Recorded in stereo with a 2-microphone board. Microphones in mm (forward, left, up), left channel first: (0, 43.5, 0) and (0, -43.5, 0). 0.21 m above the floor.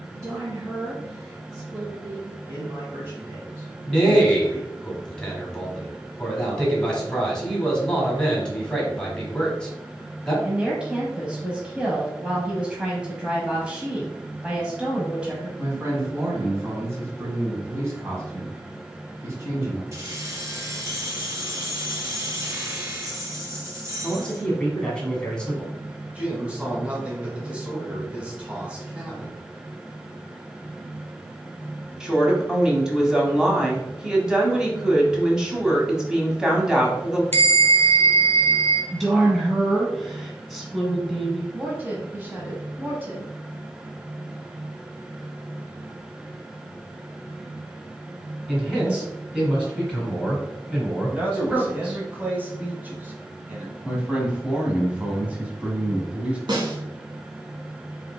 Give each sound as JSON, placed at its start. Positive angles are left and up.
{"t": 0.1, "sound": "a woman speaking", "side_deg": -45, "distance_m": 1.7}
{"t": 2.5, "sound": "a man speaking", "side_deg": -35, "distance_m": 1.6}
{"t": 3.9, "sound": "a man speaking", "side_deg": 10, "distance_m": 1.7}
{"t": 10.4, "sound": "a woman speaking", "side_deg": -15, "distance_m": 1.2}
{"t": 15.6, "sound": "a man speaking", "side_deg": -35, "distance_m": 2.0}
{"t": 19.9, "sound": "keys jangling", "side_deg": -35, "distance_m": 2.0}
{"t": 24.0, "sound": "a man speaking", "side_deg": 10, "distance_m": 1.6}
{"t": 26.1, "sound": "a man speaking", "side_deg": -15, "distance_m": 1.8}
{"t": 32.0, "sound": "a woman speaking", "side_deg": -10, "distance_m": 1.0}
{"t": 37.3, "sound": "a bell", "side_deg": 25, "distance_m": 0.8}
{"t": 38.9, "sound": "a woman speaking", "side_deg": -5, "distance_m": 2.5}
{"t": 41.5, "sound": "a woman speaking", "side_deg": -20, "distance_m": 1.2}
{"t": 48.5, "sound": "a man speaking", "side_deg": -10, "distance_m": 2.0}
{"t": 51.0, "sound": "a man speaking", "side_deg": -20, "distance_m": 1.3}
{"t": 53.8, "sound": "a man speaking", "side_deg": -15, "distance_m": 1.3}
{"t": 56.5, "sound": "a snare drum", "side_deg": -60, "distance_m": 1.1}